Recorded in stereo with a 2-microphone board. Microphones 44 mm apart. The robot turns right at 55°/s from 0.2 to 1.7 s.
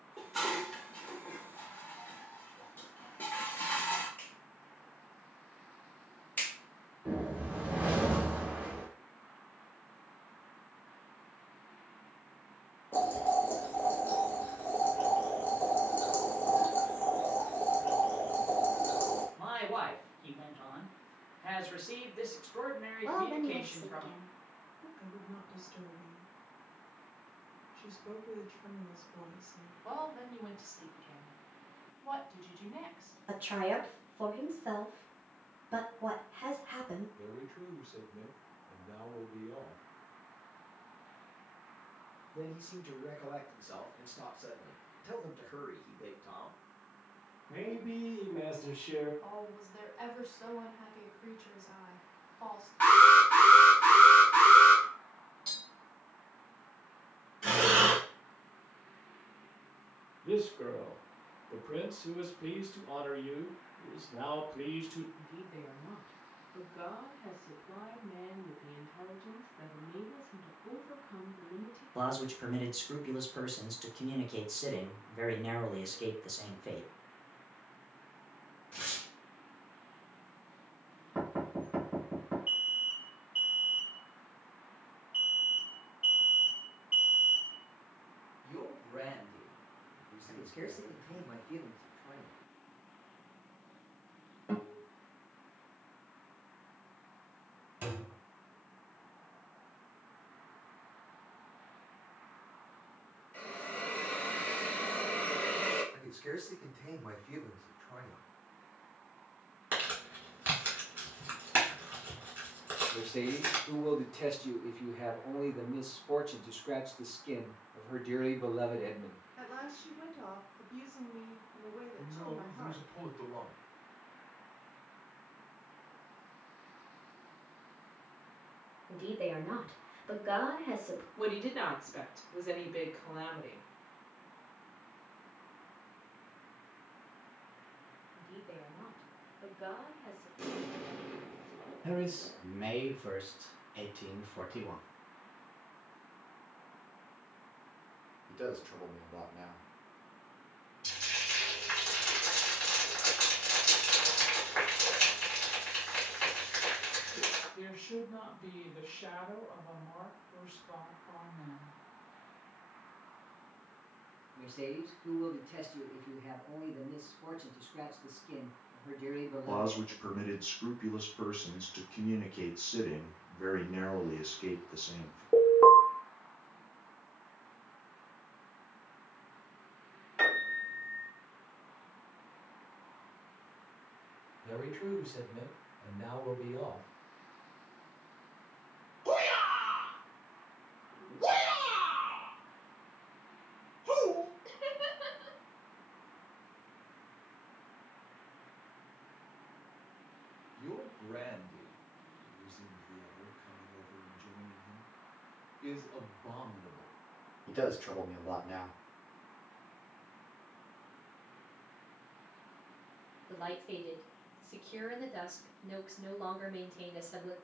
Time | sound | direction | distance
0.2 | dishes clattering | 5° right (ahead or behind) | 0.6 m
4.2 | a clap | 45° left (ahead or behind) | 1.1 m
7.0 | a whoosh | 35° right (ahead or behind) | 0.7 m
12.9 | boiling | 55° left (ahead or behind) | 0.7 m
19.4 | a man speaking | 15° left (ahead or behind) | 1.4 m
23.1 | a woman speaking | 20° left (ahead or behind) | 0.7 m
25.0 | a woman speaking | 20° left (ahead or behind) | 2.0 m
29.8 | a woman speaking | 15° left (ahead or behind) | 2.0 m
33.3 | a woman speaking | 40° right (ahead or behind) | 0.9 m
37.2 | a man speaking | 5° left (ahead or behind) | 1.6 m
42.3 | a man speaking | 45° left (ahead or behind) | 1.8 m
47.5 | a man speaking | 10° left (ahead or behind) | 1.3 m
49.2 | a woman speaking | 10° left (ahead or behind) | 2.0 m
52.8 | an alarm | 45° left (ahead or behind) | 1.0 m
55.5 | tapping | 20° left (ahead or behind) | 1.6 m
57.4 | breathing | 15° left (ahead or behind) | 1.5 m
60.2 | a man speaking | 5° right (ahead or behind) | 1.2 m
65.2 | a woman speaking | 30° left (ahead or behind) | 1.3 m
72.0 | a man speaking | 5° left (ahead or behind) | 0.8 m
78.7 | tearing paper | 30° left (ahead or behind) | 1.6 m
81.2 | knocking | 35° right (ahead or behind) | 1.6 m
82.5 | an alarm | 15° right (ahead or behind) | 1.9 m
88.4 | a man speaking | 45° left (ahead or behind) | 1.5 m
90.3 | a man speaking | 35° left (ahead or behind) | 0.8 m
94.5 | a guitar | 45° left (ahead or behind) | 1.4 m
97.8 | a thud | 50° right (ahead or behind) | 0.8 m
103.3 | a hiss | 40° left (ahead or behind) | 0.7 m
105.9 | a man speaking | 20° left (ahead or behind) | 1.9 m
109.7 | crumpling | 50° right (ahead or behind) | 1.2 m
112.9 | a man speaking | 10° left (ahead or behind) | 0.8 m
119.4 | a woman speaking | 10° left (ahead or behind) | 1.3 m
121.9 | a man speaking | 25° right (ahead or behind) | 1.7 m
128.9 | a woman speaking | 25° right (ahead or behind) | 0.8 m
131.2 | a woman speaking | 5° left (ahead or behind) | 1.0 m
138.2 | a woman speaking | 15° left (ahead or behind) | 2.0 m
140.4 | an explosion | 5° left (ahead or behind) | 0.9 m
141.8 | a man speaking | 35° right (ahead or behind) | 1.7 m
148.3 | a man speaking | 25° right (ahead or behind) | 0.8 m
150.8 | frying | 25° left (ahead or behind) | 1.7 m
157.6 | a woman speaking | 25° left (ahead or behind) | 1.7 m
164.4 | a man speaking | 40° right (ahead or behind) | 1.0 m
169.5 | a man speaking | 25° left (ahead or behind) | 0.8 m
175.3 | an alarm | 40° left (ahead or behind) | 0.6 m
180.2 | a piano | 20° left (ahead or behind) | 1.7 m
184.4 | a man speaking | 20° left (ahead or behind) | 1.8 m
189.1 | a shout | 15° left (ahead or behind) | 1.5 m
194.4 | laughter | 15° left (ahead or behind) | 1.7 m
200.6 | a man speaking | 20° left (ahead or behind) | 0.7 m
207.5 | a man speaking | 35° left (ahead or behind) | 1.3 m
213.3 | a woman speaking | centre (ahead or behind) | 1.2 m